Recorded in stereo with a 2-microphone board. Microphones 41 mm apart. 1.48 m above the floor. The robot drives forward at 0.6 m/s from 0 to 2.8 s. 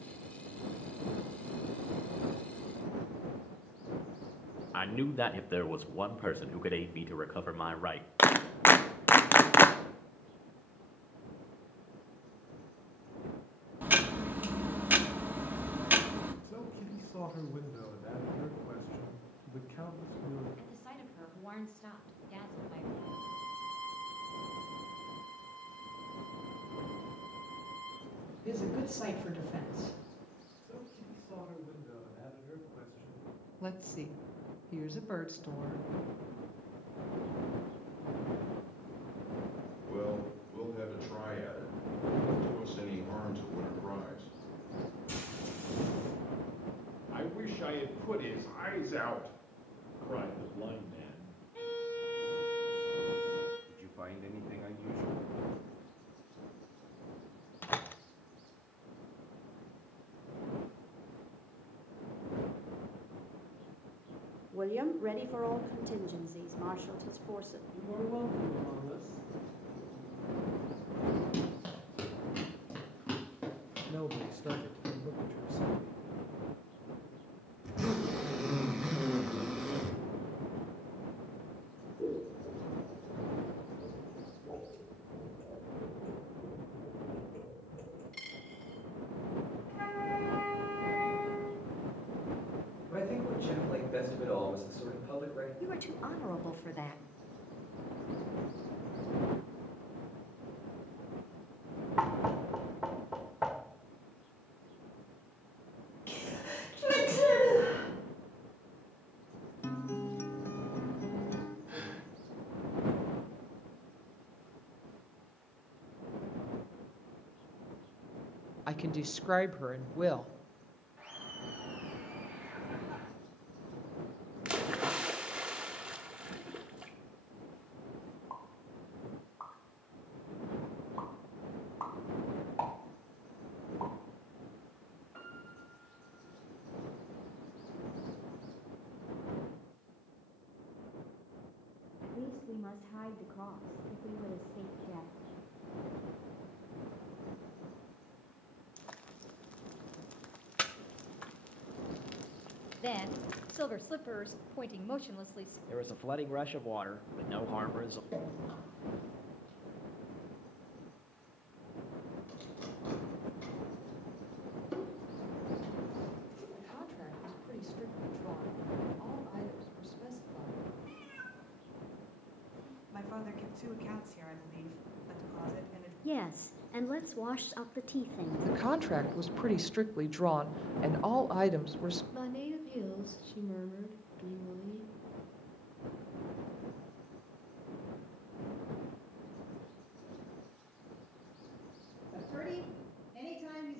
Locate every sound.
4.7 s a man speaking: 50° left (ahead or behind), 0.7 m
8.2 s a clap: 60° left (ahead or behind), 0.6 m
13.8 s ticking: 50° right (ahead or behind), 0.9 m
16.4 s a man speaking: 70° left (ahead or behind), 1.2 m
20.6 s a woman speaking: 30° left (ahead or behind), 2.0 m
23.0 s a violin: 35° left (ahead or behind), 5.5 m
28.4 s a man speaking: 20° left (ahead or behind), 3.5 m
30.6 s a man speaking: 65° left (ahead or behind), 5 m
33.6 s a woman speaking: 35° left (ahead or behind), 1.3 m
39.9 s a man speaking: 35° left (ahead or behind), 7 m
45.1 s frying: 55° left (ahead or behind), 6.5 m
47.1 s a man speaking: 60° left (ahead or behind), 3 m
51.5 s a violin: 40° left (ahead or behind), 1.6 m
53.7 s a man speaking: 55° right (ahead or behind), 0.9 m
57.6 s a door slam: 55° left (ahead or behind), 0.7 m
64.5 s a woman speaking: 60° right (ahead or behind), 1.0 m
67.7 s a woman speaking: 45° left (ahead or behind), 8.5 m
71.3 s running footsteps: 45° left (ahead or behind), 4 m; by 74.9 s 35° left (ahead or behind), 7.5 m
73.9 s a man speaking: 20° right (ahead or behind), 1.0 m
77.6 s a zipper: 5° right (ahead or behind), 2 m
82.0 s scissors: 80° left, 4.5 m
88.1 s a dropped coin: 15° left (ahead or behind), 3 m
89.7 s a flute: 55° left (ahead or behind), 4 m
92.9 s a man speaking: 65° left (ahead or behind), 6 m
95.6 s a woman speaking: 60° left (ahead or behind), 1.2 m
102.0 s knocking: 10° right (ahead or behind), 1.7 m
106.1 s a sneeze: 65° left (ahead or behind), 1.9 m
109.6 s a guitar: 80° left, 0.6 m
111.7 s breathing: 35° right (ahead or behind), 2.5 m
118.7 s a woman speaking: 5° left (ahead or behind), 0.5 m
121.0 s laughter: 15° right (ahead or behind), 2 m
124.5 s a splash: 25° right (ahead or behind), 1.2 m
128.3 s a pop: 60° left (ahead or behind), 2.5 m
135.1 s a piano: 35° left (ahead or behind), 7 m
142.0 s a woman speaking: 45° left (ahead or behind), 1.0 m
148.8 s frying: 30° left (ahead or behind), 0.7 m
152.8 s a woman speaking: 35° left (ahead or behind), 0.7 m
155.7 s a man speaking: 40° left (ahead or behind), 0.6 m
158.1 s dripping: 40° left (ahead or behind), 4.5 m
164.7 s footsteps: 5° right (ahead or behind), 3 m; by 167.4 s 20° left (ahead or behind), 5 m
166.5 s a woman speaking: 5° left (ahead or behind), 2.5 m
170.8 s a cat meowing: centre (ahead or behind), 2.5 m
172.9 s a woman speaking: 10° right (ahead or behind), 2.5 m
176.0 s a woman speaking: 45° left (ahead or behind), 0.6 m
178.4 s a woman speaking: 10° right (ahead or behind), 0.6 m
182.1 s a woman speaking: 30° left (ahead or behind), 1.1 m
192.1 s a woman speaking: 5° left (ahead or behind), 4.5 m